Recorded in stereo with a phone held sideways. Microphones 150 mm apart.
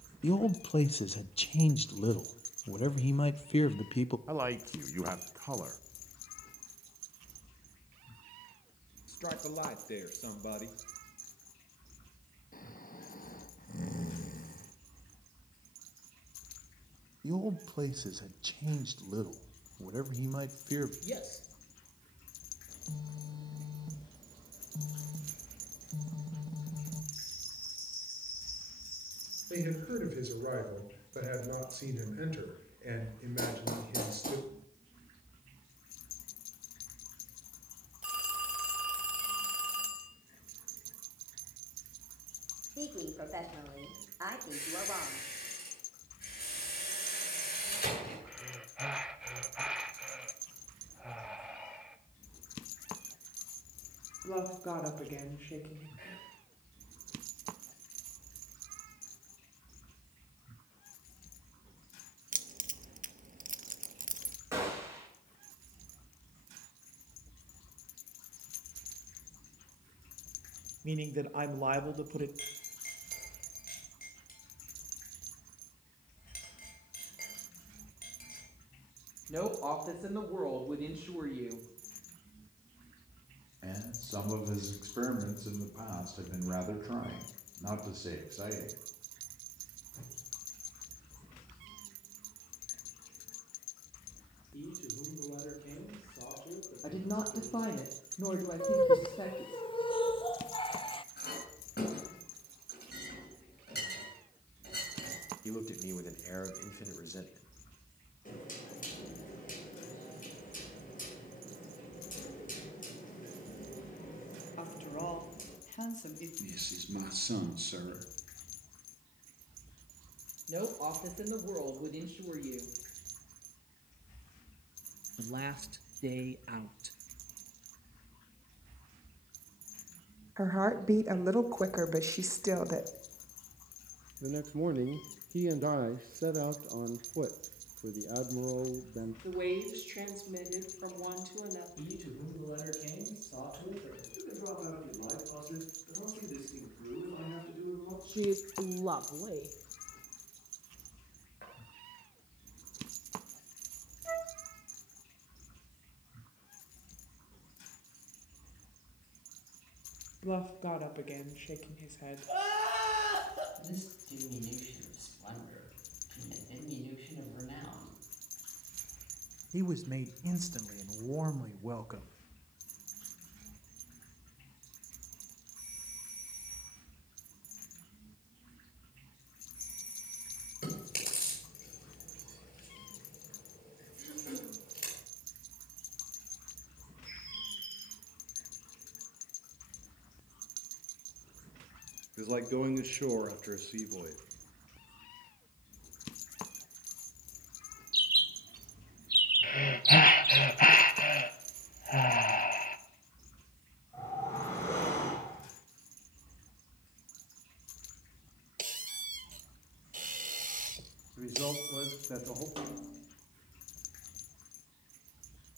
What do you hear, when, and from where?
0.2 s a man speaking: 40° left (ahead or behind), 0.6 m
4.3 s a man speaking: 15° right (ahead or behind), 0.6 m
9.1 s a man speaking: 75° left (ahead or behind), 1.0 m
12.5 s snoring: 60° left (ahead or behind), 0.9 m
17.2 s a man speaking: 25° right (ahead or behind), 0.7 m
21.0 s a man speaking: 80° left, 2.0 m
22.7 s a phone buzzing: 25° left (ahead or behind), 1.1 m
27.1 s a bell: 65° left (ahead or behind), 7 m
29.5 s a man speaking: 85° right, 3 m
33.4 s running footsteps: 60° left (ahead or behind), 2 m
38.0 s a phone ringing: 5° right (ahead or behind), 2.5 m
42.8 s a woman speaking: 20° right (ahead or behind), 3 m
44.5 s a squeak: 70° left (ahead or behind), 8 m
48.3 s breathing: 5° right (ahead or behind), 1.1 m
54.2 s a woman speaking: 15° left (ahead or behind), 2.5 m
56.0 s whispering: 70° left (ahead or behind), 8 m
62.3 s keys jangling: 55° right (ahead or behind), 0.7 m
64.5 s a gunshot: 15° right (ahead or behind), 3.5 m
70.8 s a man speaking: 60° right (ahead or behind), 1.1 m
72.4 s a clink: 65° left (ahead or behind), 3.5 m
79.3 s a woman speaking: 10° right (ahead or behind), 2 m
83.6 s a man speaking: 25° right (ahead or behind), 2.5 m
89.9 s a whoosh: 15° left (ahead or behind), 2.5 m
94.5 s a man speaking: 75° left (ahead or behind), 3.5 m
96.8 s a woman speaking: 30° left (ahead or behind), 1.6 m
98.6 s laughter: 30° left (ahead or behind), 0.6 m
101.2 s a clink: 85° left, 6.5 m
105.4 s a man speaking: 15° left (ahead or behind), 1.6 m
108.2 s knocking: 55° left (ahead or behind), 5 m
114.6 s a man speaking: 50° left (ahead or behind), 2 m
116.4 s a man speaking: 75° right (ahead or behind), 2 m
120.5 s a woman speaking: 60° right (ahead or behind), 1.3 m
125.2 s a man speaking: 80° right, 0.7 m
130.4 s a woman speaking: 20° right (ahead or behind), 1.3 m
134.2 s a man speaking: 65° right (ahead or behind), 0.5 m
139.2 s a woman speaking: 85° right, 2.5 m
141.8 s a man speaking: 70° left (ahead or behind), 7 m
144.1 s a man speaking: 75° left (ahead or behind), 7.5 m
148.0 s a woman speaking: 30° right (ahead or behind), 0.6 m
151.4 s footsteps: 75° left (ahead or behind), 5.5 m
154.1 s a flute: centre (ahead or behind), 1.5 m
160.2 s a woman speaking: 50° left (ahead or behind), 1.5 m
162.3 s crying: 45° right (ahead or behind), 4 m
163.6 s a man speaking: 35° left (ahead or behind), 7.5 m
169.5 s a man speaking: 20° right (ahead or behind), 0.8 m
175.6 s a doorbell: 35° left (ahead or behind), 7.5 m
180.6 s chewing: 65° left (ahead or behind), 6.5 m
184.0 s throat clearing: 60° left (ahead or behind), 5.5 m
187.0 s a bird: 75° left (ahead or behind), 5 m
192.2 s a man speaking: 65° right (ahead or behind), 0.9 m
197.9 s a bird: 70° right (ahead or behind), 1.1 m
199.4 s breathing: 60° left (ahead or behind), 0.7 m
203.9 s a whoosh: 15° left (ahead or behind), 6 m
208.6 s a squeak: 55° right (ahead or behind), 0.7 m
211.2 s a man speaking: 15° right (ahead or behind), 3 m
212.6 s a snare drum: 35° right (ahead or behind), 2.5 m